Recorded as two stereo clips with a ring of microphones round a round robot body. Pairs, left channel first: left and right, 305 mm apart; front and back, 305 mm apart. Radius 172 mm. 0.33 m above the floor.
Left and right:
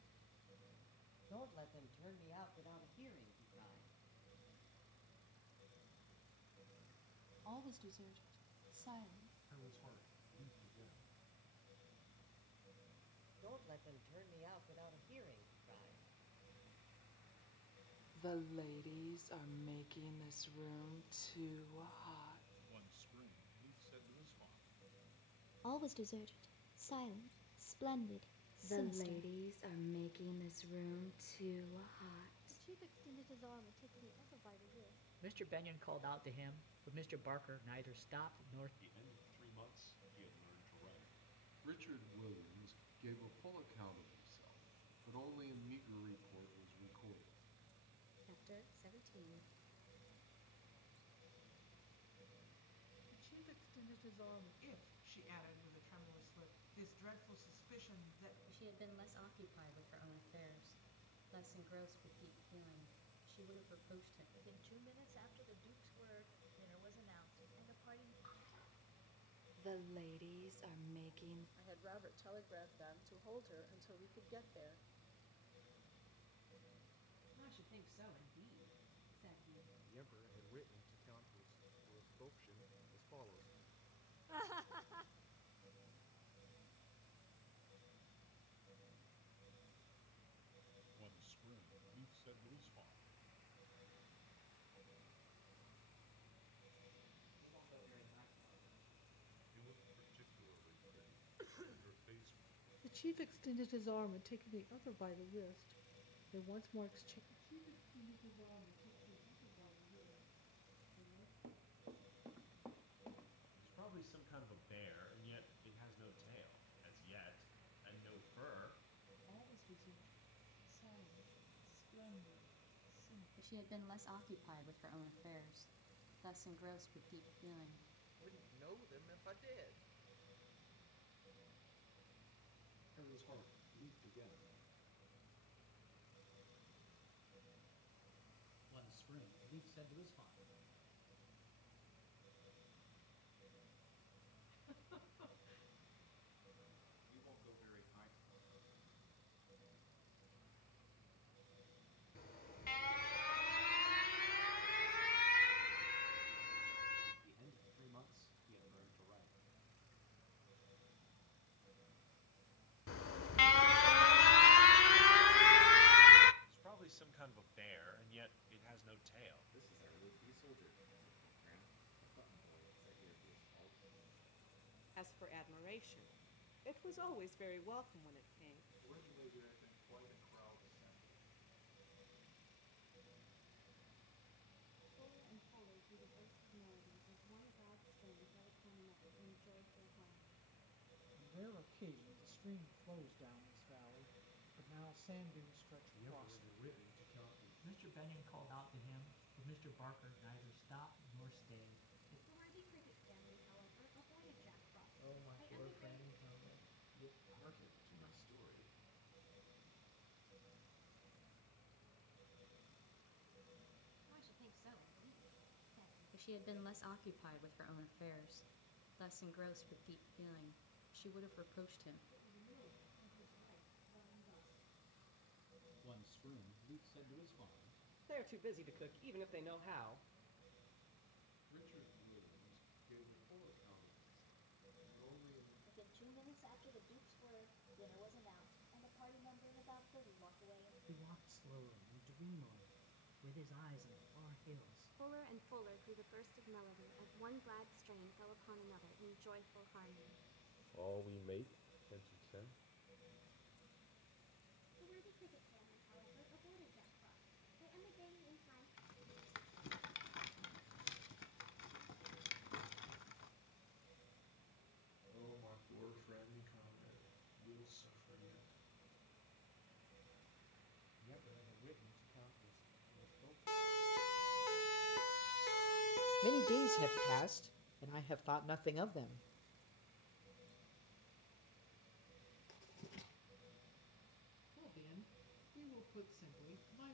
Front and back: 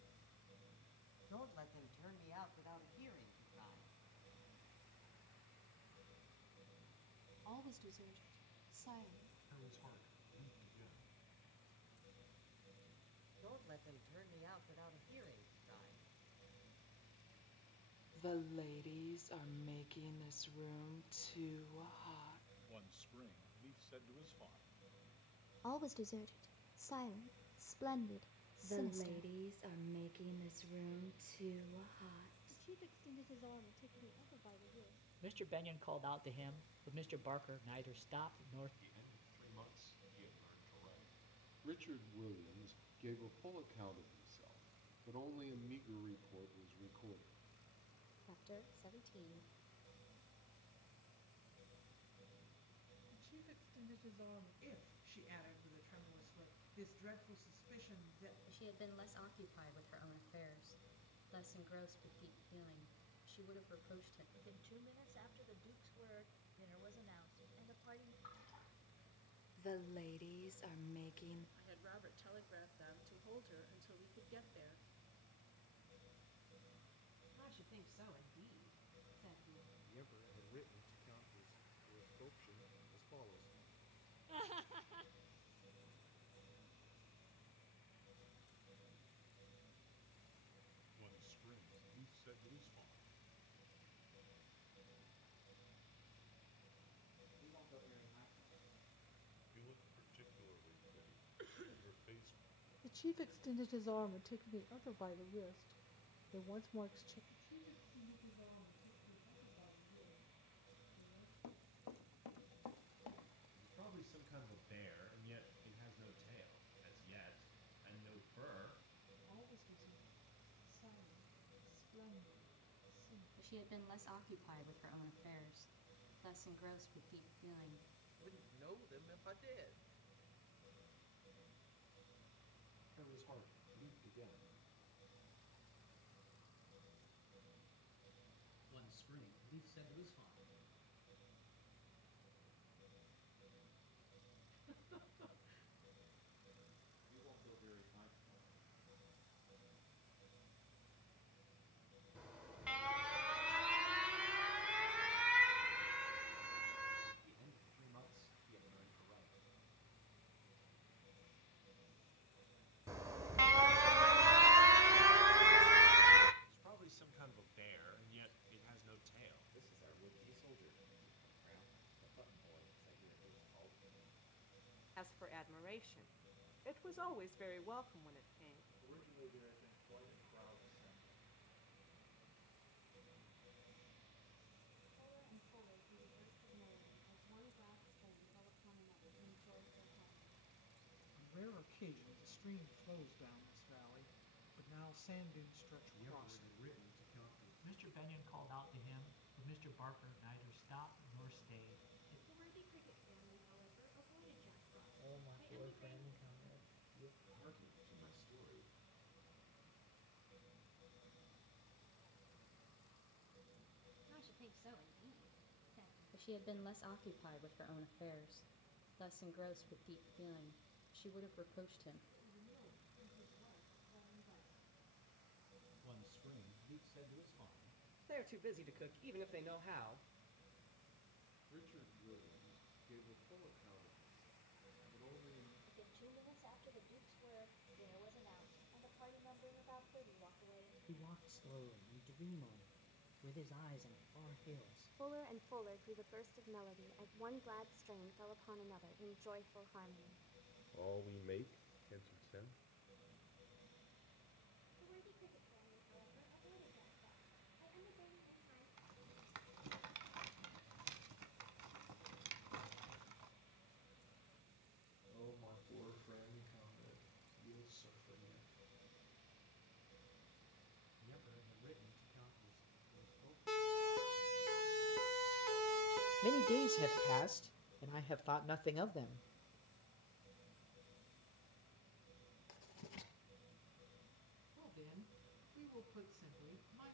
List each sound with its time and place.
1.3 s a man speaking: 15° left, 1.9 m; by 3.9 s 25° left, 3.5 m
7.5 s a woman speaking: 165° right, 2.5 m
9.5 s a man speaking: 15° left, 4 m
13.4 s a man speaking: 145° right, 2 m
18.1 s a woman speaking: 40° left, 0.9 m
22.7 s a man speaking: 95° right, 1.5 m
25.6 s a woman speaking: 60° left, 0.9 m
28.6 s a woman speaking: 130° left, 1.1 m
32.5 s a woman speaking: 5° left, 0.9 m
35.2 s a man speaking: 125° right, 1.2 m
38.8 s a man speaking: 155° left, 3.5 m
41.6 s a man speaking: 115° right, 2.5 m
48.3 s a woman speaking: 60° right, 1.5 m
53.1 s a woman speaking: 130° left, 1.8 m
54.6 s a woman speaking: 120° left, 4 m
58.5 s a woman speaking: 40° right, 1.9 m
64.3 s a woman speaking: 135° right, 2.0 m
68.2 s a splash: 30° left, 5.5 m
69.6 s a woman speaking: 40° right, 0.9 m
71.6 s a woman speaking: 165° right, 1.6 m
77.3 s a woman speaking: 145° right, 3 m
79.9 s a man speaking: 10° left, 1.3 m
84.3 s laughter: 155° right, 0.8 m
91.0 s a man speaking: 160° right, 2.5 m
97.4 s a man speaking: 80° left, 9 m
99.5 s a man speaking: 55° right, 2 m
101.4 s a cough: 165° right, 1.8 m
102.8 s a woman speaking: 65° left, 0.9 m
107.3 s a woman speaking: 30° left, 9.5 m
111.4 s running footsteps: 30° right, 1.3 m; by 113.5 s 10° left, 2 m
113.5 s a man speaking: 125° left, 2 m
119.3 s a woman speaking: 160° left, 7.5 m
123.4 s a woman speaking: 170° right, 2.5 m
128.2 s a woman speaking: 135° right, 1.5 m
133.0 s a man speaking: 145° left, 8 m
138.7 s a man speaking: 50° left, 4 m
144.5 s a giggle: 115° left, 9.5 m
147.1 s a man speaking: 105° left, 7 m
152.2 s an alarm: 100° left, 2 m
157.2 s a man speaking: 165° right, 3.5 m
162.9 s an alarm: 105° left, 1.0 m
166.4 s a man speaking: straight behind, 2 m
169.5 s a man speaking: 140° left, 8 m
175.0 s a woman speaking: 80° left, 0.9 m
178.8 s a man speaking: 115° left, 10 m
185.0 s a woman speaking: 155° left, 8 m
191.2 s a man speaking: 15° right, 1.5 m
195.9 s a man speaking: 50° left, 4 m
197.6 s a man speaking: 10° left, 3.5 m
202.3 s a woman speaking: 150° left, 6.5 m
205.0 s a man speaking: 120° left, 2.5 m
207.2 s a man speaking: 130° left, 6.5 m
214.1 s a woman speaking: 125° right, 2.5 m
216.1 s a woman speaking: 70° left, 1.2 m
222.1 s a woman speaking: 145° left, 4 m
225.8 s a man speaking: 165° left, 3 m
228.1 s a man speaking: 140° right, 1.3 m
231.5 s a man speaking: 90° left, 5 m
235.7 s a woman speaking: 165° left, 8 m
240.9 s a man speaking: 65° right, 1.2 m
245.0 s a woman speaking: 100° right, 1.1 m
250.7 s a man speaking: 25° left, 1.0 m
254.8 s a woman speaking: 175° left, 7 m
258.8 s a rattle: 145° left, 0.9 m
265.1 s a man speaking: 80° left, 7 m
271.0 s a man speaking: 155° left, 2.5 m
273.5 s a siren: 90° left, 3 m; by 277.2 s straight behind, 4 m
276.2 s a man speaking: 45° left, 0.8 m
282.5 s writing: 30° left, 2.5 m
284.6 s a woman speaking: 155° left, 4.5 m